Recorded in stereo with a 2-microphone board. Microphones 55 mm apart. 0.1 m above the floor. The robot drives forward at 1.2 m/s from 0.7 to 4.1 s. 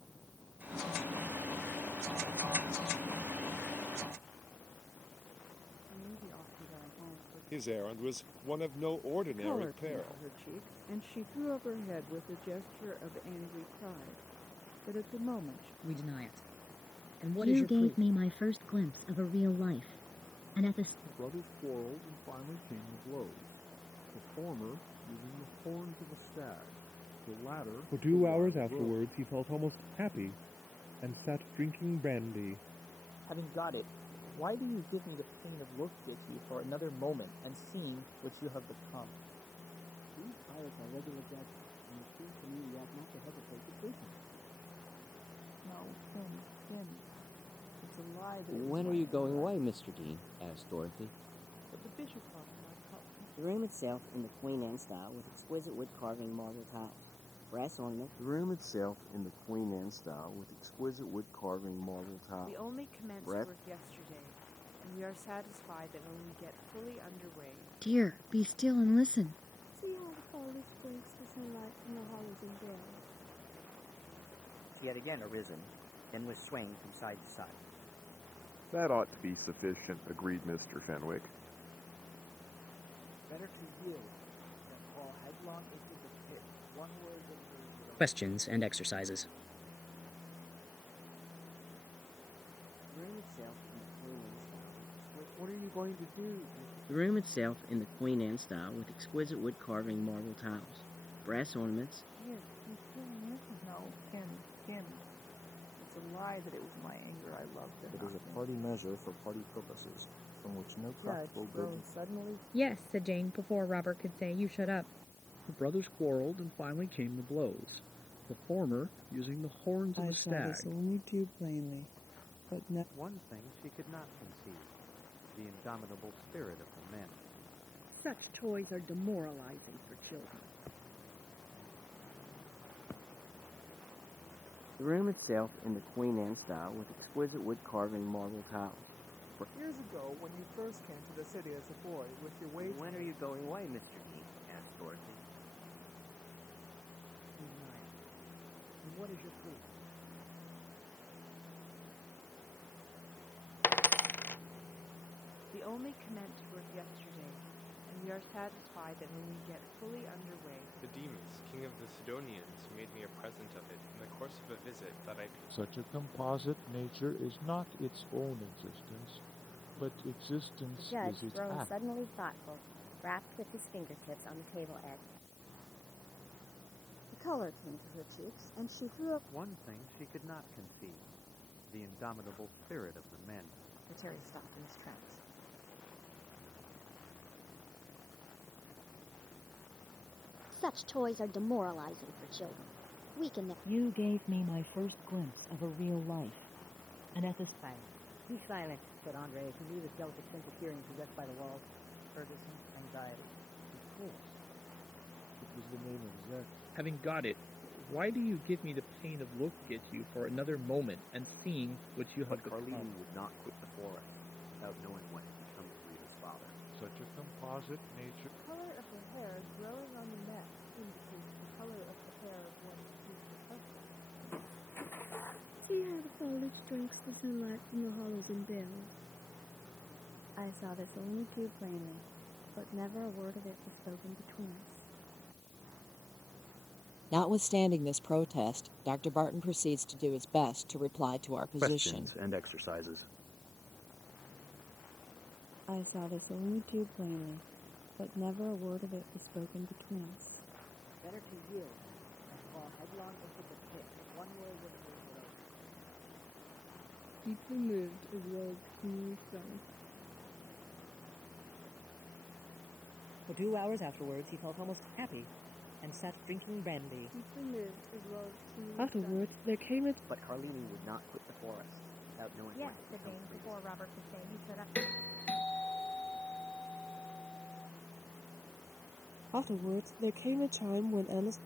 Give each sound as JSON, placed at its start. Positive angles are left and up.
{"t": 5.9, "sound": "a woman speaking", "side_deg": 60}
{"t": 7.5, "sound": "a man speaking", "side_deg": 0}
{"t": 9.3, "sound": "a woman speaking", "side_deg": 5}
{"t": 15.8, "sound": "a man speaking", "side_deg": 10}
{"t": 17.4, "sound": "a woman speaking", "side_deg": 20}
{"t": 21.1, "sound": "a man speaking", "side_deg": 55}
{"t": 27.9, "sound": "a man speaking", "side_deg": -40}
{"t": 33.3, "sound": "a man speaking", "side_deg": 70}
{"t": 40.2, "sound": "a man speaking", "side_deg": 80}
{"t": 45.6, "sound": "a woman speaking", "side_deg": 60}
{"t": 48.5, "sound": "a man speaking", "side_deg": 0}
{"t": 51.7, "sound": "a woman speaking", "side_deg": -5}
{"t": 53.4, "sound": "a man speaking", "side_deg": -50}
{"t": 58.2, "sound": "a man speaking", "side_deg": 70}
{"t": 62.5, "sound": "a woman speaking", "side_deg": 5}
{"t": 67.8, "sound": "a woman speaking", "side_deg": 15}
{"t": 69.8, "sound": "a woman speaking", "side_deg": 75}
{"t": 74.8, "sound": "a man speaking", "side_deg": 65}
{"t": 78.7, "sound": "a man speaking", "side_deg": -35}
{"t": 83.3, "sound": "a man speaking", "side_deg": 60}
{"t": 88.0, "sound": "a man speaking", "side_deg": -10}
{"t": 92.9, "sound": "a man speaking", "side_deg": 70}
{"t": 95.4, "sound": "a woman speaking", "side_deg": -35}
{"t": 96.9, "sound": "a man speaking", "side_deg": 15}
{"t": 102.1, "sound": "a woman speaking", "side_deg": -15}
{"t": 103.6, "sound": "a woman speaking", "side_deg": 65}
{"t": 107.9, "sound": "a man speaking", "side_deg": 60}
{"t": 110.9, "sound": "a woman speaking", "side_deg": -80}
{"t": 112.5, "sound": "a woman speaking", "side_deg": 10}
{"t": 115.5, "sound": "a man speaking", "side_deg": 25}
{"t": 120.0, "sound": "a woman speaking", "side_deg": 55}
{"t": 122.9, "sound": "a man speaking", "side_deg": -10}
{"t": 127.9, "sound": "a woman speaking", "side_deg": -35}
{"t": 130.7, "sound": "hammering", "side_deg": 35}
{"t": 134.8, "sound": "a man speaking", "side_deg": -30}
{"t": 139.6, "sound": "a woman speaking", "side_deg": -70}
{"t": 142.6, "sound": "a man speaking", "side_deg": 40}
{"t": 147.4, "sound": "a man speaking", "side_deg": -20}
{"t": 153.6, "sound": "a dropped coin", "side_deg": 30}
{"t": 155.5, "sound": "a woman speaking", "side_deg": 20}
{"t": 160.8, "sound": "a man speaking", "side_deg": 5}
{"t": 165.5, "sound": "a man speaking", "side_deg": 20}
{"t": 170.8, "sound": "a woman speaking", "side_deg": 35}
{"t": 177.1, "sound": "a woman speaking", "side_deg": 70}
{"t": 179.3, "sound": "a man speaking", "side_deg": 30}
{"t": 183.9, "sound": "a woman speaking", "side_deg": 85}
{"t": 190.5, "sound": "a woman speaking", "side_deg": 15}
{"t": 193.7, "sound": "a woman speaking", "side_deg": 30}
{"t": 197.6, "sound": "a man speaking", "side_deg": -35}
{"t": 202.2, "sound": "a man speaking", "side_deg": 80}
{"t": 203.7, "sound": "a man speaking", "side_deg": 15}
{"t": 206.8, "sound": "a man speaking", "side_deg": -25}
{"t": 212.3, "sound": "a man speaking", "side_deg": 50}
{"t": 216.7, "sound": "a man speaking", "side_deg": -20}
{"t": 218.4, "sound": "a woman speaking", "side_deg": 85}
{"t": 224.2, "sound": "crushing", "side_deg": 35}
{"t": 225.6, "sound": "a woman speaking", "side_deg": 30}
{"t": 230.4, "sound": "a woman speaking", "side_deg": -45}
{"t": 237.1, "sound": "a woman speaking", "side_deg": 5}
{"t": 241.6, "sound": "a man speaking", "side_deg": -55}
{"t": 245.7, "sound": "a woman speaking", "side_deg": -40}
{"t": 251.0, "sound": "a man speaking", "side_deg": 50}
{"t": 257.2, "sound": "a woman speaking", "side_deg": 20}
{"t": 263.3, "sound": "a man speaking", "side_deg": -50}
{"t": 267.1, "sound": "a woman speaking", "side_deg": 15}
{"t": 268.8, "sound": "a woman speaking", "side_deg": -30}
{"t": 270.1, "sound": "a man speaking", "side_deg": -80}
{"t": 272.5, "sound": "a woman speaking", "side_deg": 50}
{"t": 274.8, "sound": "a doorbell", "side_deg": 25}
{"t": 279.3, "sound": "a woman speaking", "side_deg": -55}